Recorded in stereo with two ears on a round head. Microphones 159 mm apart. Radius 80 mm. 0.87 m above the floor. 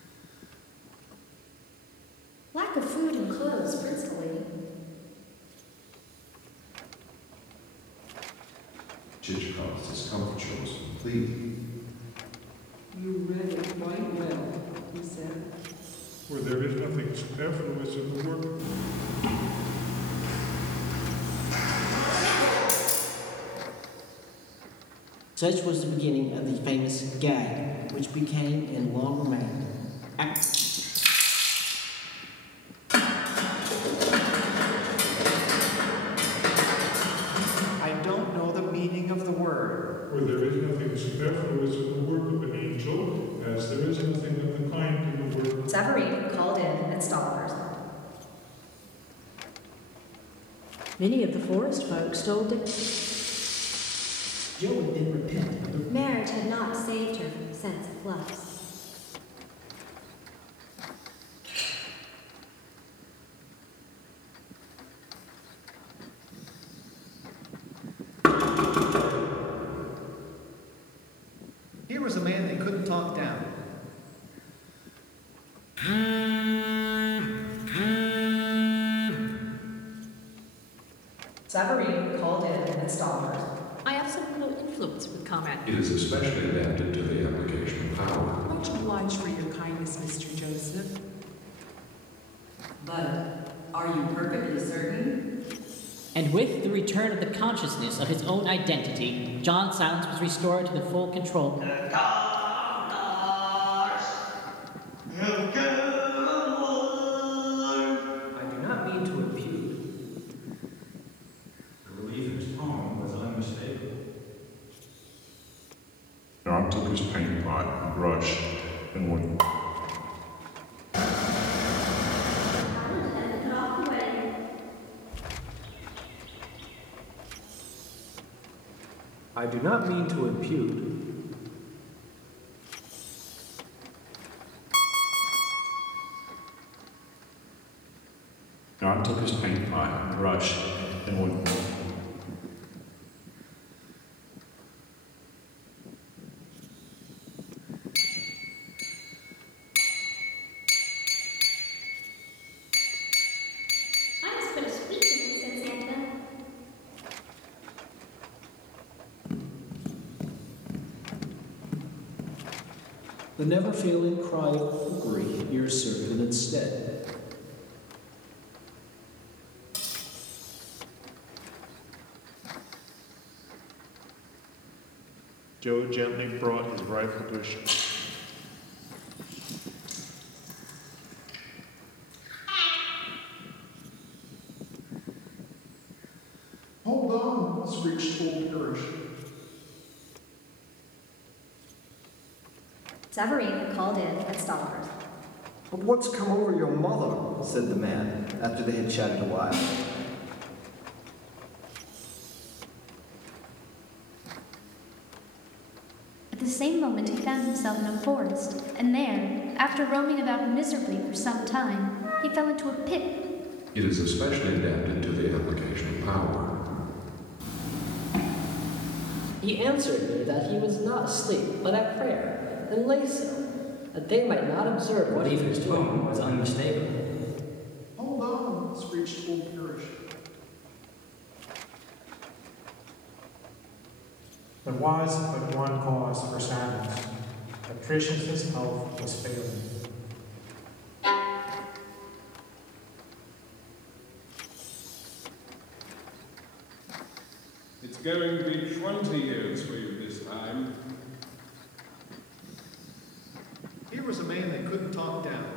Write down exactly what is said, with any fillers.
Lack of food and clothes, principally. Chichikov's discomfiture was complete. You read it quite well, he said. Where there is nothing superfluous in the work. Such was the beginning of the famous gag, which became and long remained. Act. Where there is nothing superfluous in the work of an angel, as there is nothing of the kind in the work. Severine called in at Stallers. Many of the forest folk stole it. Joey then repented. Marriage had not saved her from the sense of lust. Here was a man they couldn't talk down. Severine called in at Stallers. I have some little influence with Comrade. It is especially adapted to the application of power. Much obliged for your kindness, Mister Joseph. But are you perfectly certain? And with the return of the consciousness of his own identity, John Silence was restored to the full control. The Dollars! I do not mean to impugn. The reliever's tone was unmistakable. John took his paint pot and brush and went. I do not mean to impute. John took his paint pot and brush and went. The never-failing cry of cookery hears served instead. Joe gently brought his rifle to a shot. Hold on, screeched Old Parrish. Severine called in at Stallers. But what's come over your mother? Said the man, after they had chatted a while. At the same moment he found himself in a forest, and there, after roaming about miserably for some time, he fell into a pit. It is especially adapted to the application of power. He answered me that he was not asleep, but at prayer. And lay so, that they might not observe what Ether's tone was unmistakable. Hold on, screeched Old Parrish. There was but one cause for sadness. Patricius's health was failing. It's going to be twenty years for you this time. Here was a man they couldn't talk down.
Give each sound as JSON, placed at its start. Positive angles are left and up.
{"t": 2.5, "sound": "a woman speaking", "side_deg": 40, "distance_m": 0.9}
{"t": 9.2, "sound": "a man speaking", "side_deg": 40, "distance_m": 1.7}
{"t": 12.9, "sound": "a woman speaking", "side_deg": 30, "distance_m": 1.3}
{"t": 16.3, "sound": "a man speaking", "side_deg": -50, "distance_m": 0.8}
{"t": 18.6, "sound": "a zipper", "side_deg": 40, "distance_m": 3.0}
{"t": 22.7, "sound": "a camera shutter", "side_deg": 70, "distance_m": 3.0}
{"t": 25.4, "sound": "a man speaking", "side_deg": 30, "distance_m": 0.7}
{"t": 30.4, "sound": "a splash", "side_deg": -25, "distance_m": 2.0}
{"t": 32.9, "sound": "dishes clattering", "side_deg": 60, "distance_m": 1.4}
{"t": 37.8, "sound": "a woman speaking", "side_deg": 45, "distance_m": 1.0}
{"t": 40.1, "sound": "a man speaking", "side_deg": 45, "distance_m": 3.0}
{"t": 45.7, "sound": "a woman speaking", "side_deg": 60, "distance_m": 1.7}
{"t": 51.0, "sound": "a woman speaking", "side_deg": 20, "distance_m": 0.5}
{"t": 52.7, "sound": "frying", "side_deg": 60, "distance_m": 1.4}
{"t": 54.6, "sound": "a man speaking", "side_deg": -5, "distance_m": 1.4}
{"t": 55.9, "sound": "a woman speaking", "side_deg": 20, "distance_m": 0.7}
{"t": 61.4, "sound": "a clink", "side_deg": -25, "distance_m": 2.0}
{"t": 68.2, "sound": "knocking", "side_deg": 0, "distance_m": 1.3}
{"t": 71.9, "sound": "a man speaking", "side_deg": -55, "distance_m": 0.7}
{"t": 75.8, "sound": "a phone buzzing", "side_deg": 40, "distance_m": 0.5}
{"t": 81.5, "sound": "a woman speaking", "side_deg": 20, "distance_m": 3.0}
{"t": 83.8, "sound": "a woman speaking", "side_deg": 60, "distance_m": 0.7}
{"t": 85.7, "sound": "a man speaking", "side_deg": 55, "distance_m": 2.5}
{"t": 88.5, "sound": "a woman speaking", "side_deg": 65, "distance_m": 1.0}
{"t": 92.8, "sound": "a woman speaking", "side_deg": -15, "distance_m": 3.0}
{"t": 96.2, "sound": "a man speaking", "side_deg": -30, "distance_m": 0.6}
{"t": 101.6, "sound": "singing", "side_deg": 15, "distance_m": 3.0}
{"t": 108.3, "sound": "a man speaking", "side_deg": 60, "distance_m": 1.6}
{"t": 111.8, "sound": "a man speaking", "side_deg": -15, "distance_m": 2.5}
{"t": 116.5, "sound": "a man speaking", "side_deg": -5, "distance_m": 1.3}
{"t": 119.4, "sound": "a pop", "side_deg": -40, "distance_m": 0.9}
{"t": 120.9, "sound": "a squeak", "side_deg": 50, "distance_m": 0.9}
{"t": 122.7, "sound": "a woman speaking", "side_deg": 30, "distance_m": 2.0}
{"t": 125.1, "sound": "a bird", "side_deg": -25, "distance_m": 1.0}
{"t": 129.4, "sound": "a man speaking", "side_deg": -20, "distance_m": 0.5}
{"t": 134.7, "sound": "an alarm clock", "side_deg": 75, "distance_m": 2.5}
{"t": 138.8, "sound": "a man speaking", "side_deg": 40, "distance_m": 1.5}
{"t": 141.5, "sound": "a snare drum", "side_deg": -60, "distance_m": 0.6}
{"t": 147.9, "sound": "a clink", "side_deg": 80, "distance_m": 3.0}
{"t": 154.2, "sound": "a woman speaking", "side_deg": 40, "distance_m": 3.0}
{"t": 159.2, "sound": "tapping", "side_deg": 5, "distance_m": 0.6}
{"t": 163.4, "sound": "a man speaking", "side_deg": 40, "distance_m": 1.1}
{"t": 169.7, "sound": "cutlery clinking", "side_deg": 20, "distance_m": 2.5}
{"t": 175.6, "sound": "a man speaking", "side_deg": -30, "distance_m": 0.5}
{"t": 177.7, "sound": "a splash", "side_deg": 30, "distance_m": 1.2}
{"t": 182.5, "sound": "breathing", "side_deg": 75, "distance_m": 2.5}
{"t": 186.8, "sound": "a woman speaking", "side_deg": 60, "distance_m": 1.0}
{"t": 193.1, "sound": "a woman speaking", "side_deg": 20, "distance_m": 1.6}
{"t": 195.7, "sound": "a man speaking", "side_deg": -10, "distance_m": 1.0}
{"t": 199.5, "sound": "a snare drum", "side_deg": 45, "distance_m": 3.0}
{"t": 206.3, "sound": "a woman speaking", "side_deg": -5, "distance_m": 0.8}
{"t": 212.0, "sound": "a flute", "side_deg": 0, "distance_m": 2.5}
{"t": 213.8, "sound": "a man speaking", "side_deg": -25, "distance_m": 1.2}
{"t": 217.4, "sound": "a zipper", "side_deg": 25, "distance_m": 1.5}
{"t": 219.4, "sound": "a man speaking", "side_deg": -25, "distance_m": 0.8}
{"t": 225.1, "sound": "a man speaking", "side_deg": 50, "distance_m": 1.4}
{"t": 228.0, "sound": "a woman speaking", "side_deg": 0, "distance_m": 1.6}
{"t": 234.7, "sound": "a man speaking", "side_deg": -15, "distance_m": 1.5}
{"t": 241.0, "sound": "a violin", "side_deg": 30, "distance_m": 0.7}
{"t": 247.8, "sound": "a man speaking", "side_deg": 15, "distance_m": 0.9}
{"t": 253.9, "sound": "a man speaking", "side_deg": 70, "distance_m": 1.3}